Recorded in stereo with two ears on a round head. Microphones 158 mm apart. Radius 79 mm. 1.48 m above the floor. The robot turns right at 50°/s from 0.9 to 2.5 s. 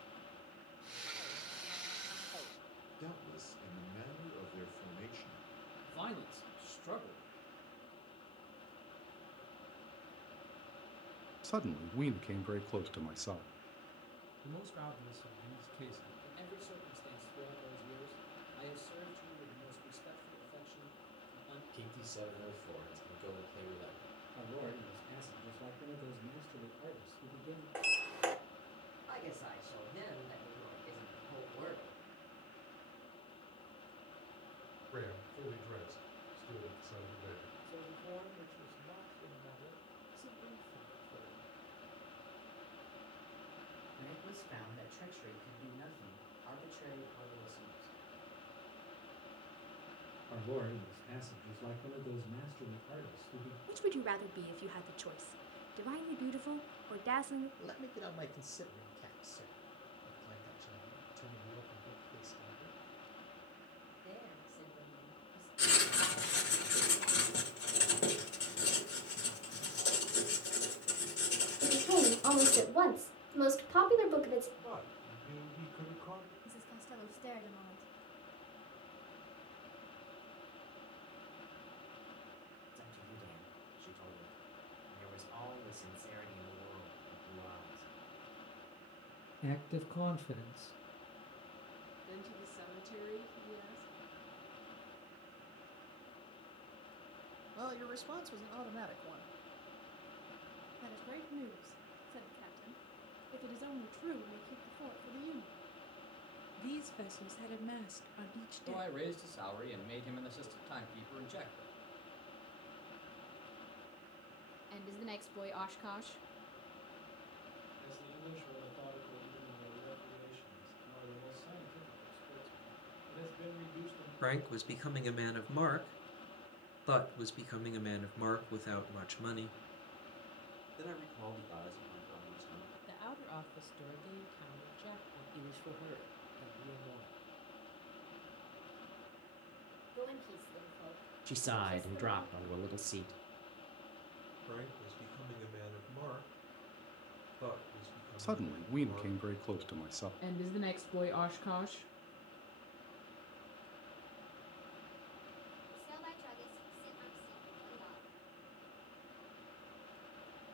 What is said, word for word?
Doubtless in the manner of their formation. Violence, struggle. Suddenly, Weena came very close to my side. The most obvious of these cases. In every circumstance throughout those years, I have served you with the most respectful affection and un- Keep these seven oh fours and go with Harry Levin. Aurora in this passage is like one of those masterly artists who begin. I guess I show him that New York isn't the whole world. Graham, fully dressed, stood at the side of the bed. So the form which was not in another, simply for him. When it was found that treachery could be nothing, arbitrary policies. Our Lord in this passage is like one of those masterly artists who be... Which would you rather be if you had the choice? Divinely beautiful or dazzling? Let me get on my considering cap, sir. Like that gentleman, turning me up and book this standard. There, said William. It came almost at once. The most popular book of its... What? You knew he could have caught it? Missus Costello stared a moment. It's up to you, Dan, she told him. There was all the sincerity in the world in blue eyes. Active confidence. Then to the cemetery, he asked. Well, your response was an automatic one. That is great news, said the captain. If it is only true, we keep the fort for the Union. These vessels had a mast on each deck. So I raised his salary and made him an assistant timekeeper in Jackpot. And is the next boy Oshkosh? As the English were methodical in their recreations and are the most scientific of sportsmen, it has been reduced in... Frank was becoming a man of mark, but was becoming a man of mark without much money. Then I recalled the eyes of my daughter's home. The outer office door gave account of Jackpot. It was for her, a real woman. Go in peace, little folk. She sighed and dropped onto a little seat. Frank was becoming a man of mark, but was becoming... Suddenly, Weena came very close to myself. And is the next boy Oshkosh?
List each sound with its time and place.
3.0 s a man speaking: 50° left (ahead or behind), 1.2 m
5.8 s a man speaking: 30° left (ahead or behind), 1.4 m
11.4 s a man speaking: centre (ahead or behind), 0.5 m
14.4 s a man speaking: 70° right (ahead or behind), 0.9 m
16.2 s a man speaking: 35° left (ahead or behind), 1.9 m
21.7 s a man speaking: 25° right (ahead or behind), 3.5 m
24.4 s a man speaking: 25° right (ahead or behind), 3.5 m
27.8 s a sliding door: 10° right (ahead or behind), 1.0 m
29.1 s a woman speaking: 20° right (ahead or behind), 5 m
34.9 s a man speaking: 10° right (ahead or behind), 4.5 m
37.6 s a man speaking: 20° right (ahead or behind), 5 m
44.0 s a man speaking: 10° right (ahead or behind), 3 m
50.3 s a man speaking: 5° left (ahead or behind), 1.7 m
53.7 s a woman speaking: 75° right (ahead or behind), 0.6 m
57.6 s a man speaking: 20° left (ahead or behind), 0.8 m
64.0 s a woman speaking: 5° right (ahead or behind), 3 m
65.6 s writing: 65° left (ahead or behind), 1.4 m
71.6 s a woman speaking: 20° right (ahead or behind), 2.5 m
74.6 s a man speaking: 5° right (ahead or behind), 4 m
76.5 s a woman speaking: 15° left (ahead or behind), 1.1 m
82.8 s a man speaking: 10° right (ahead or behind), 2.5 m
89.4 s a man speaking: 40° left (ahead or behind), 0.6 m
92.1 s a woman speaking: 20° right (ahead or behind), 3 m
97.5 s a woman speaking: 20° right (ahead or behind), 0.8 m
100.8 s a woman speaking: 20° right (ahead or behind), 0.9 m
106.6 s a woman speaking: 50° left (ahead or behind), 0.8 m
108.7 s a man speaking: 5° left (ahead or behind), 1.6 m
114.7 s a woman speaking: centre (ahead or behind), 0.7 m
117.8 s a man speaking: 5° right (ahead or behind), 2.5 m
124.2 s a man speaking: 75° left (ahead or behind), 0.8 m
130.8 s a man speaking: 15° right (ahead or behind), 1.7 m
132.7 s a woman speaking: 30° left (ahead or behind), 0.8 m
135.3 s a man speaking: 40° right (ahead or behind), 0.7 m
139.9 s a woman speaking: 30° right (ahead or behind), 3 m
141.3 s a man speaking: 50° right (ahead or behind), 0.6 m
144.5 s a man speaking: 30° right (ahead or behind), 1.3 m
148.2 s a man speaking: centre (ahead or behind), 0.6 m
150.2 s a woman speaking: 75° left (ahead or behind), 0.6 m
155.7 s a woman speaking: 10° right (ahead or behind), 5 m